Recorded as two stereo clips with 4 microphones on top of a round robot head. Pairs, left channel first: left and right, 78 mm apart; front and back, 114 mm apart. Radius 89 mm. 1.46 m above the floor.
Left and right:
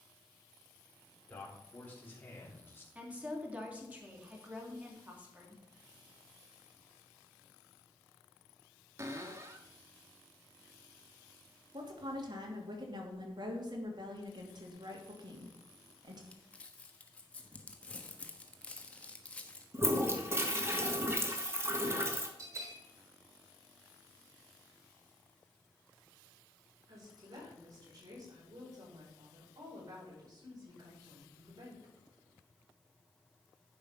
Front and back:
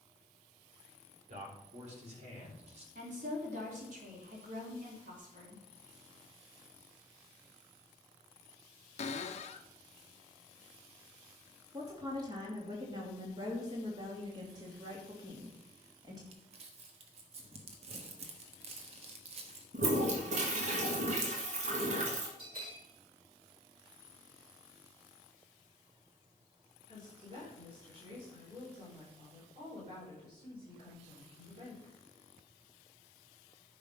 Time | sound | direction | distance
1.3 | a man speaking | 160° left | 4 m
3.0 | a woman speaking | 165° right | 3 m
9.0 | a cupboard door | 30° right | 0.8 m
11.7 | a woman speaking | 120° right | 2.5 m
16.3 | crumpling | 160° left | 1.1 m
19.7 | a toilet flushing | 150° right | 1.7 m
22.4 | a bell | 125° right | 1.5 m
26.9 | a woman speaking | 130° right | 5 m